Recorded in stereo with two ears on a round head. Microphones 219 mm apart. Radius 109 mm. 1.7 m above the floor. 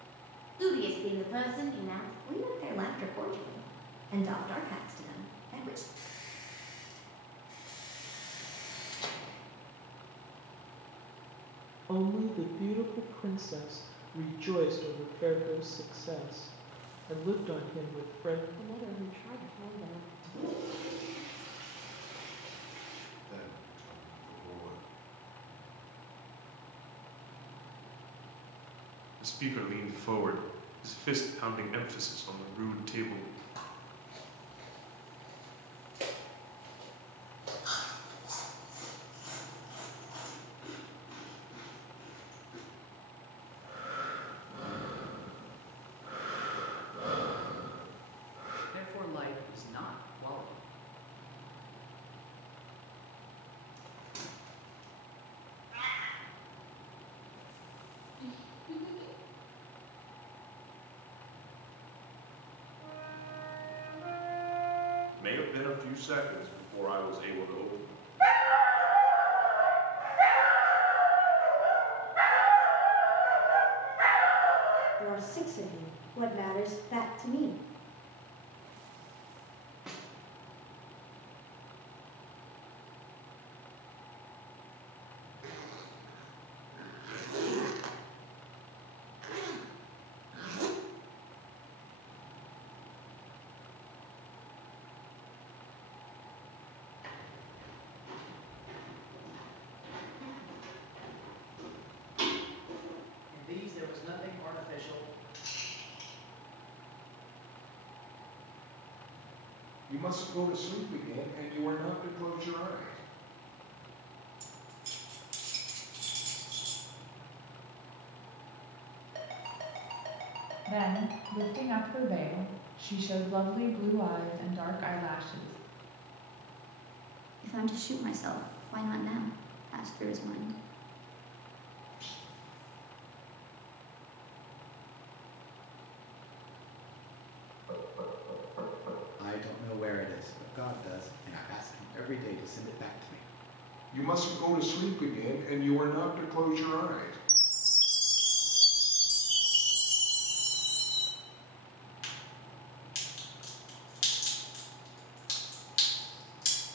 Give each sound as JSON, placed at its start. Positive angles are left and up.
{"t": 0.6, "sound": "a woman speaking", "side_deg": 10, "distance_m": 1.7}
{"t": 2.2, "sound": "a woman speaking", "side_deg": -10, "distance_m": 1.3}
{"t": 6.0, "sound": "a squeak", "side_deg": 20, "distance_m": 0.6}
{"t": 11.9, "sound": "a woman speaking", "side_deg": -10, "distance_m": 0.6}
{"t": 18.6, "sound": "a woman speaking", "side_deg": -5, "distance_m": 0.6}
{"t": 20.2, "sound": "a toilet flushing", "side_deg": -50, "distance_m": 2.5}
{"t": 23.2, "sound": "a man speaking", "side_deg": -20, "distance_m": 3.0}
{"t": 29.2, "sound": "a man speaking", "side_deg": -70, "distance_m": 1.0}
{"t": 33.4, "sound": "footsteps", "side_deg": 20, "distance_m": 1.7}
{"t": 37.6, "sound": "chewing", "side_deg": 20, "distance_m": 1.4}
{"t": 43.4, "sound": "breathing", "side_deg": -15, "distance_m": 1.5}
{"t": 48.7, "sound": "a man speaking", "side_deg": 55, "distance_m": 0.9}
{"t": 53.8, "sound": "a bell", "side_deg": -25, "distance_m": 1.5}
{"t": 55.7, "sound": "a cat meowing", "side_deg": -25, "distance_m": 1.0}
{"t": 58.2, "sound": "a giggle", "side_deg": 75, "distance_m": 3.0}
{"t": 62.8, "sound": "a flute", "side_deg": -30, "distance_m": 2.0}
{"t": 65.1, "sound": "a man speaking", "side_deg": -70, "distance_m": 1.1}
{"t": 68.2, "sound": "a dog barking", "side_deg": -10, "distance_m": 1.1}
{"t": 75.0, "sound": "a woman speaking", "side_deg": 30, "distance_m": 0.9}
{"t": 79.9, "sound": "a snare drum", "side_deg": 0, "distance_m": 0.8}
{"t": 85.4, "sound": "a zipper", "side_deg": -60, "distance_m": 0.7}
{"t": 97.0, "sound": "footsteps", "side_deg": 0, "distance_m": 1.8}
{"t": 103.3, "sound": "a man speaking", "side_deg": -35, "distance_m": 2.0}
{"t": 105.3, "sound": "a rattle", "side_deg": 45, "distance_m": 1.4}
{"t": 109.9, "sound": "a man speaking", "side_deg": -15, "distance_m": 1.0}
{"t": 114.4, "sound": "keys jangling", "side_deg": -65, "distance_m": 2.5}
{"t": 119.2, "sound": "a ringtone", "side_deg": -30, "distance_m": 1.5}
{"t": 120.7, "sound": "a woman speaking", "side_deg": -20, "distance_m": 1.2}
{"t": 127.4, "sound": "a woman speaking", "side_deg": -45, "distance_m": 0.9}
{"t": 132.0, "sound": "a clunk", "side_deg": 45, "distance_m": 2.0}
{"t": 137.7, "sound": "knocking", "side_deg": -50, "distance_m": 2.5}
{"t": 139.2, "sound": "a man speaking", "side_deg": 45, "distance_m": 0.6}
{"t": 143.9, "sound": "a man speaking", "side_deg": 80, "distance_m": 1.3}
{"t": 147.3, "sound": "a chime", "side_deg": 5, "distance_m": 1.2}
{"t": 152.0, "sound": "a crack", "side_deg": 55, "distance_m": 2.5}